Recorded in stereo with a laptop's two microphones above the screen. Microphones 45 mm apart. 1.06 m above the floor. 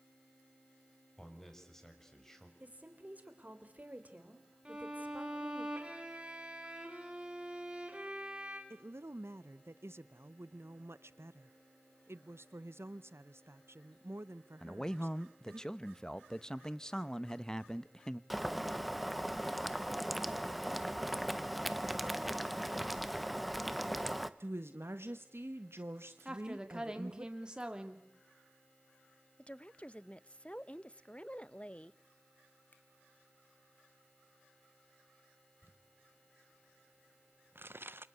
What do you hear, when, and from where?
1.2 s a man speaking: 15° left (ahead or behind), 5.5 m
2.6 s a woman speaking: 30° right (ahead or behind), 3.5 m
4.7 s a violin: 25° right (ahead or behind), 3 m
8.7 s a woman speaking: 70° right (ahead or behind), 0.6 m
14.6 s a man speaking: 15° left (ahead or behind), 1.0 m
18.3 s boiling: 5° right (ahead or behind), 0.7 m
24.4 s a woman speaking: 60° right (ahead or behind), 1.4 m
26.2 s a woman speaking: 15° right (ahead or behind), 2.5 m
29.4 s a woman speaking: 30° left (ahead or behind), 0.7 m
32.7 s a finger snap: 40° left (ahead or behind), 2 m
35.6 s crumpling: 55° right (ahead or behind), 0.5 m